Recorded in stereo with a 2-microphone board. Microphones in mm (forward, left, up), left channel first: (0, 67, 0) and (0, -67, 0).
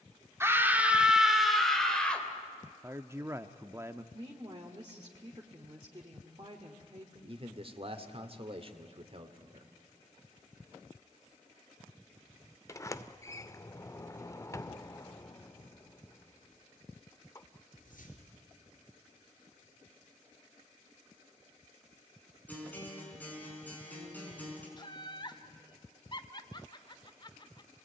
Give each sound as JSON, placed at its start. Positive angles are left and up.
{"t": 0.4, "sound": "a scream", "side_deg": -20, "distance_m": 1.7}
{"t": 2.8, "sound": "a man speaking", "side_deg": -20, "distance_m": 0.7}
{"t": 4.1, "sound": "a woman speaking", "side_deg": -35, "distance_m": 1.8}
{"t": 7.2, "sound": "a man speaking", "side_deg": -45, "distance_m": 1.8}
{"t": 12.7, "sound": "a sliding door", "side_deg": 25, "distance_m": 0.7}
{"t": 17.8, "sound": "a whoosh", "side_deg": 85, "distance_m": 4.5}
{"t": 22.5, "sound": "a guitar", "side_deg": 15, "distance_m": 5.5}
{"t": 24.8, "sound": "laughter", "side_deg": 35, "distance_m": 1.5}